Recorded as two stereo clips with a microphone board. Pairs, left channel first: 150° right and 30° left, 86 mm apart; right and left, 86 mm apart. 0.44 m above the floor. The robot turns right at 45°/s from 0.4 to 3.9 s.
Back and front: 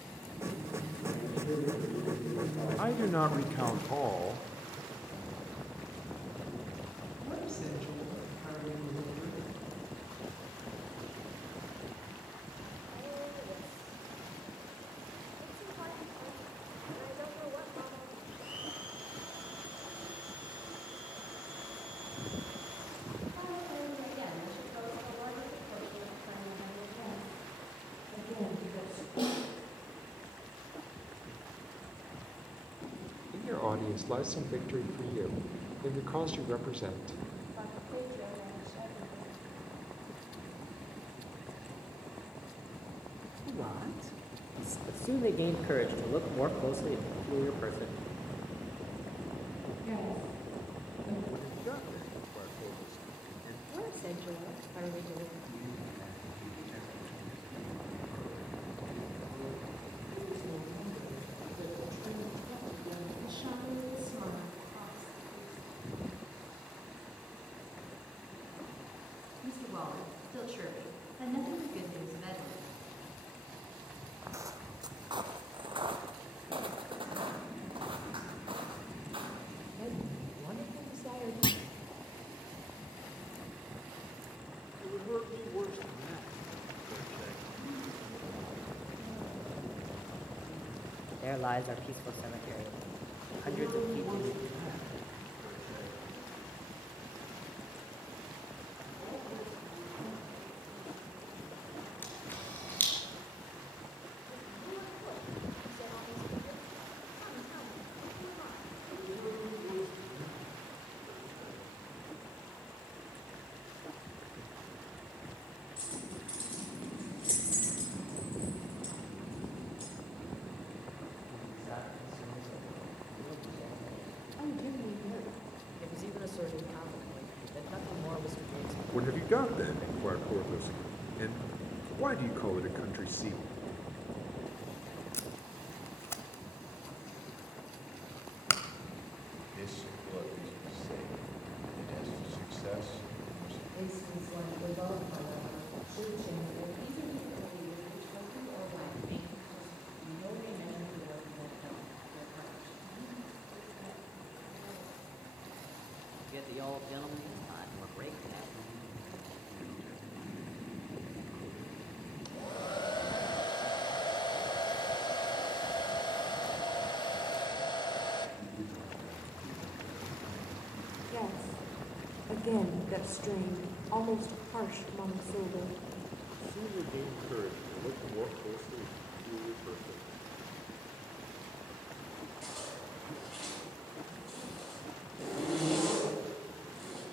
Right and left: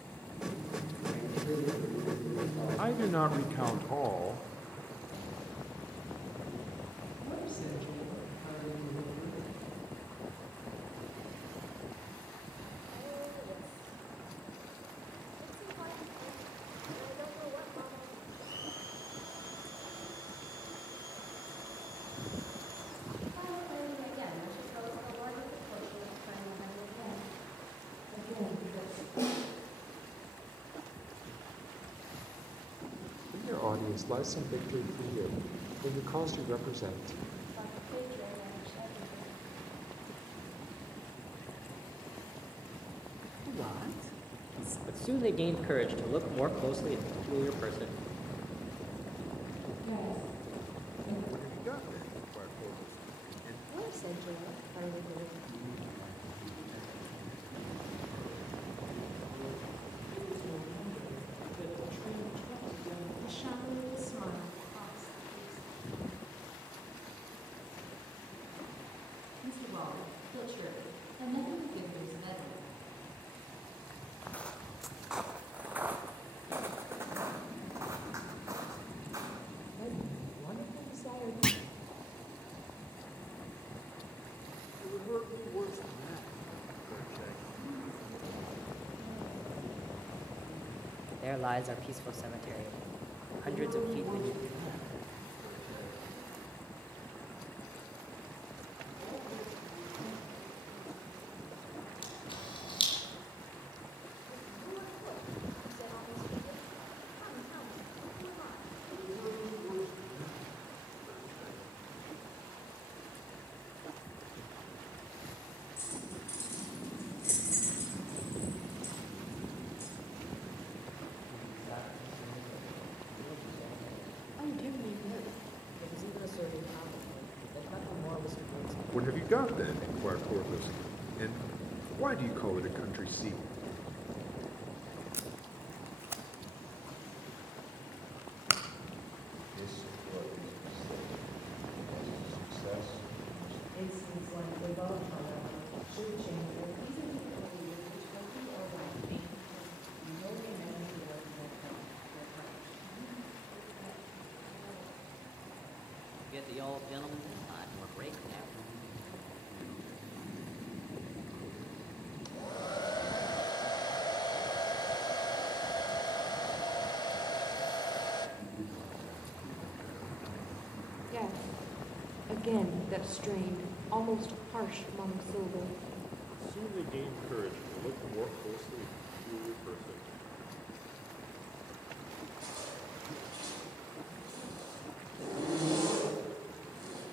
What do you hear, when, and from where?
1.1 s a man speaking: 175° right, 6 m; by 2.7 s 100° right, 6 m
2.8 s a man speaking: 145° right, 0.7 m; by 4.5 s 95° right, 0.7 m
7.2 s a woman speaking: 70° right, 4.5 m
12.9 s a woman speaking: 70° left, 1.5 m
18.3 s a blender: 45° right, 4 m
23.3 s a woman speaking: 50° left, 3.5 m
26.9 s a woman speaking: 145° left, 9.5 m
29.2 s a snare drum: 150° right, 8 m
33.3 s a man speaking: 100° left, 1.1 m
37.6 s a woman speaking: 75° left, 2.5 m
43.5 s a man speaking: 45° left, 1.2 m
44.9 s a man speaking: 165° right, 0.8 m
49.9 s a woman speaking: 75° right, 6 m
51.3 s a man speaking: 140° right, 1.1 m
53.7 s a woman speaking: 95° left, 1.6 m
55.5 s a man speaking: 120° left, 3.5 m
60.1 s a woman speaking: 15° right, 9 m
63.2 s a woman speaking: straight ahead, 4 m
69.4 s a woman speaking: 110° left, 4 m
74.2 s footsteps: 25° right, 0.8 m; by 79.5 s 40° left, 3.5 m
79.8 s a woman speaking: 45° right, 1.9 m
81.4 s a clunk: 170° right, 0.6 m
84.8 s a man speaking: 85° right, 1.1 m
87.5 s a woman speaking: 165° left, 9 m
91.2 s a man speaking: 170° left, 0.8 m
93.3 s a man speaking: 85° left, 4 m
99.0 s a woman speaking: 45° right, 5 m
102.0 s a camera shutter: 80° right, 4 m
104.3 s a woman speaking: 120° right, 2.5 m
108.9 s a man speaking: 15° left, 5.5 m
115.8 s keys jangling: 150° right, 8 m
121.3 s a man speaking: 90° right, 3.5 m
124.4 s a woman speaking: 170° right, 1.3 m
125.8 s a man speaking: 60° right, 1.9 m
128.9 s a man speaking: 130° right, 1.0 m
135.1 s tape being pulled: 150° left, 1.1 m
139.6 s a man speaking: 115° left, 2 m
143.7 s a woman speaking: 20° right, 2 m
146.8 s a woman speaking: 35° right, 8.5 m
152.8 s a woman speaking: 15° right, 3.5 m
156.1 s a man speaking: 35° left, 1.2 m
158.5 s a man speaking: 115° left, 5 m
162.2 s a hair dryer: 125° right, 1.3 m
168.4 s a man speaking: 170° right, 9 m
171.1 s a woman speaking: 165° left, 1.6 m
176.3 s a man speaking: 10° left, 0.9 m
182.4 s a zipper: 125° left, 8 m